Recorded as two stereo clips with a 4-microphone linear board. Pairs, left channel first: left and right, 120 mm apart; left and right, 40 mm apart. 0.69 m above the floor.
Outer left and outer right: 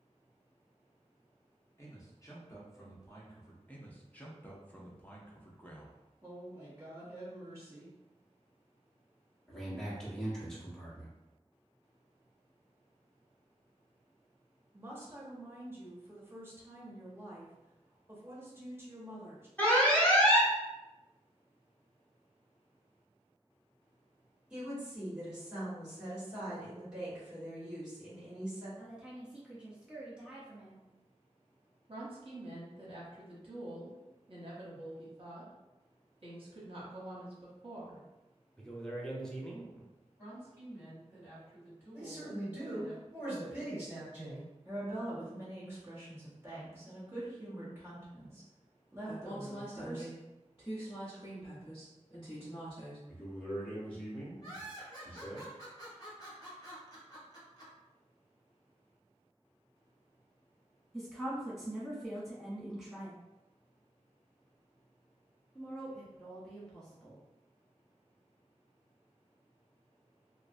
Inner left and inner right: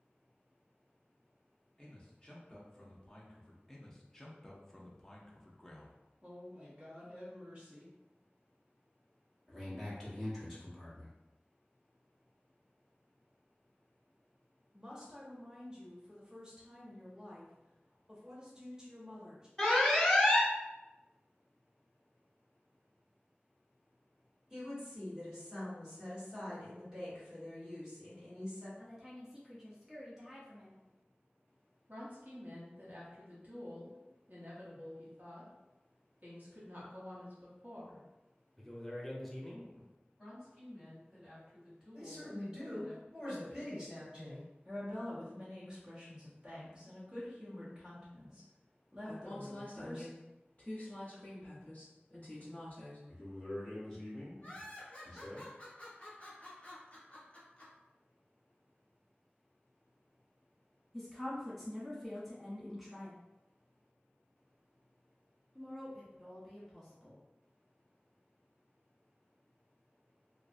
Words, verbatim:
Amos jumped up from the pine-covered Amos jumped up from the pine-covered ground. Oh, may God have mercy. I ran back to the entrance compartment. Must I remind you for the first time in your life of what is due to your mother? He would see that a sum was set aside in the bank for their use in any sudden... While the tiny sea creatures scurried to hide from him. Vronsky meant that after the duel, inevitable he thought, things could not go on as before. We go there again this evening? Vronsky meant that after the duel... They certainly do. More's the pity, snapped Jenny. Arabella, with many expressions of thanks and a good-humored countenance, left one sliced onion, two sliced green peppers, and two tomatoes. We go there again this evening, he said. His conflicts never failed to end in triumph. Tomorrow it would all be impossible.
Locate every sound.
1.8 s a man speaking: 25° left (ahead or behind), 0.9 m
3.7 s a man speaking: 10° left (ahead or behind), 0.6 m
6.2 s a woman speaking: 25° right (ahead or behind), 1.3 m
9.5 s a man speaking: 5° left (ahead or behind), 1.2 m
14.7 s a woman speaking: 20° right (ahead or behind), 0.7 m
19.6 s an alarm: 10° left (ahead or behind), 0.6 m
24.5 s a woman speaking: 10° right (ahead or behind), 1.8 m
28.8 s a woman speaking: 10° right (ahead or behind), 0.6 m
31.9 s a woman speaking: 50° right (ahead or behind), 0.8 m
38.6 s a man speaking: 5° left (ahead or behind), 0.6 m
40.2 s a woman speaking: 20° right (ahead or behind), 2.0 m
41.9 s a man speaking: 15° right (ahead or behind), 1.9 m
44.6 s a woman speaking: 20° right (ahead or behind), 1.2 m
49.0 s a woman speaking: 35° left (ahead or behind), 1.3 m
53.1 s a man speaking: 10° left (ahead or behind), 1.3 m
54.4 s laughter: 30° left (ahead or behind), 1.1 m
60.9 s a woman speaking: centre (ahead or behind), 1.2 m
65.5 s a woman speaking: 5° left (ahead or behind), 0.6 m